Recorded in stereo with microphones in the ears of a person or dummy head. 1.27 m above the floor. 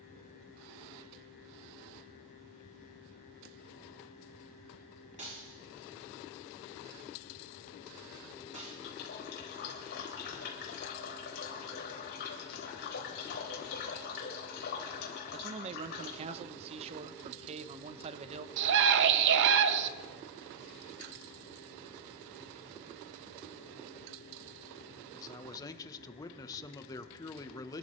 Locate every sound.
5.2 s breaking glass: 35° right (ahead or behind), 6 m
8.8 s a running tap: 65° left (ahead or behind), 3.5 m
15.3 s a man speaking: 35° right (ahead or behind), 0.8 m
18.6 s a scream: 70° right (ahead or behind), 1.3 m
25.1 s a man speaking: 20° left (ahead or behind), 0.9 m